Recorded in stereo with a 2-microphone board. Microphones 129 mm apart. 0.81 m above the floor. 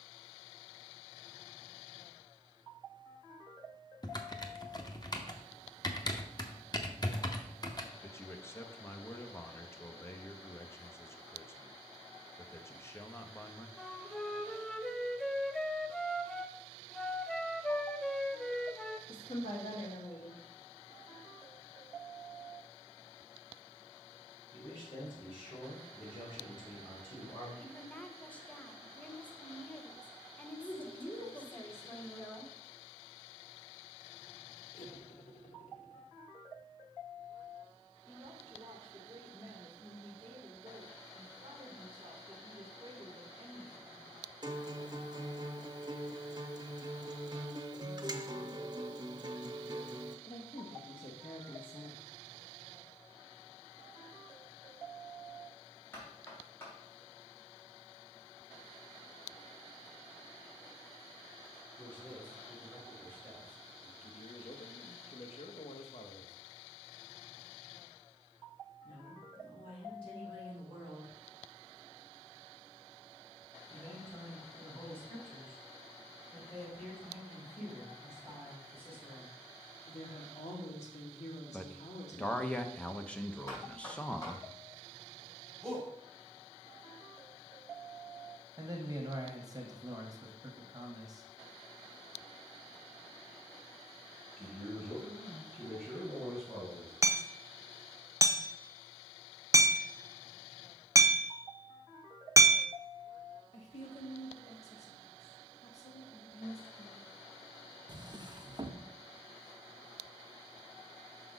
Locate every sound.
4.0 s typing on a keyboard: 30° left (ahead or behind), 0.7 m
8.0 s a man speaking: 20° left (ahead or behind), 0.6 m
13.8 s a flute: 5° left (ahead or behind), 0.6 m
19.1 s a woman speaking: 50° left (ahead or behind), 1.7 m
24.5 s a man speaking: 35° left (ahead or behind), 3 m
27.6 s a woman speaking: 10° left (ahead or behind), 0.7 m
30.6 s a woman speaking: 20° left (ahead or behind), 1.9 m
34.7 s cutlery clinking: 70° left (ahead or behind), 1.4 m
38.1 s a woman speaking: 30° right (ahead or behind), 1.5 m
44.4 s a guitar: 35° right (ahead or behind), 0.6 m
50.3 s a woman speaking: 40° left (ahead or behind), 1.1 m
55.9 s knocking: 15° left (ahead or behind), 2.5 m
61.8 s a man speaking: 10° left (ahead or behind), 3 m
64.0 s a man speaking: 55° left (ahead or behind), 0.9 m
68.8 s a woman speaking: 40° left (ahead or behind), 3.5 m
73.7 s a man speaking: 15° left (ahead or behind), 4.5 m
79.9 s a woman speaking: 60° left (ahead or behind), 1.8 m
81.5 s a man speaking: 10° left (ahead or behind), 0.6 m
83.5 s knocking: 25° left (ahead or behind), 4 m
85.6 s a shout: 5° left (ahead or behind), 4 m
88.6 s a man speaking: 30° right (ahead or behind), 1.1 m
94.4 s a man speaking: centre (ahead or behind), 4 m
97.0 s hammering: 25° right (ahead or behind), 0.5 m
103.5 s a woman speaking: 55° left (ahead or behind), 1.7 m
107.9 s a drawer: 35° right (ahead or behind), 0.5 m